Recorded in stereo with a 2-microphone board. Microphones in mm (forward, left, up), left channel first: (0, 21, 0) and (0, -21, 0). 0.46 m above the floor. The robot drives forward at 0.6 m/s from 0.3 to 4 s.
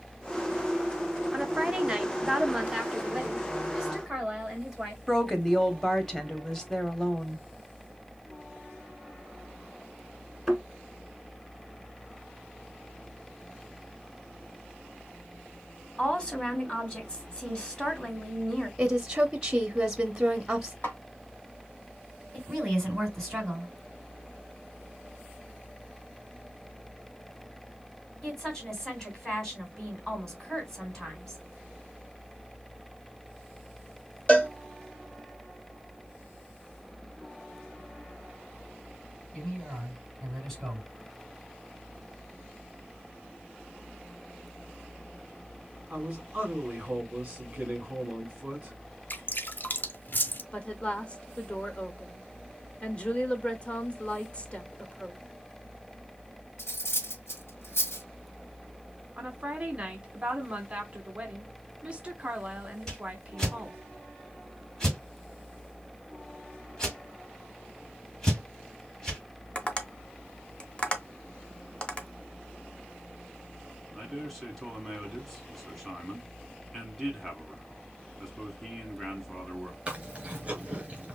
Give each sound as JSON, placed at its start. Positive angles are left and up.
{"t": 1.3, "sound": "a woman speaking", "side_deg": -20, "distance_m": 0.8}
{"t": 5.1, "sound": "a woman speaking", "side_deg": 15, "distance_m": 1.1}
{"t": 10.5, "sound": "a thud", "side_deg": -5, "distance_m": 1.3}
{"t": 16.0, "sound": "a woman speaking", "side_deg": 20, "distance_m": 1.5}
{"t": 18.8, "sound": "a woman speaking", "side_deg": -10, "distance_m": 0.7}
{"t": 20.8, "sound": "a snare drum", "side_deg": 45, "distance_m": 1.5}
{"t": 22.3, "sound": "a woman speaking", "side_deg": 5, "distance_m": 3.5}
{"t": 28.2, "sound": "a woman speaking", "side_deg": 5, "distance_m": 3.0}
{"t": 34.3, "sound": "a cowbell", "side_deg": 35, "distance_m": 0.9}
{"t": 39.3, "sound": "a man speaking", "side_deg": 5, "distance_m": 3.5}
{"t": 45.9, "sound": "a man speaking", "side_deg": -20, "distance_m": 2.0}
{"t": 49.1, "sound": "dripping", "side_deg": 50, "distance_m": 0.5}
{"t": 50.5, "sound": "a woman speaking", "side_deg": 30, "distance_m": 0.8}
{"t": 56.6, "sound": "cutlery clinking", "side_deg": 70, "distance_m": 1.5}
{"t": 59.2, "sound": "a woman speaking", "side_deg": -25, "distance_m": 0.9}
{"t": 62.9, "sound": "a whoosh", "side_deg": 10, "distance_m": 1.6}
{"t": 69.5, "sound": "tapping", "side_deg": 25, "distance_m": 0.9}
{"t": 73.9, "sound": "a man speaking", "side_deg": 5, "distance_m": 1.5}
{"t": 79.9, "sound": "chewing", "side_deg": -25, "distance_m": 2.0}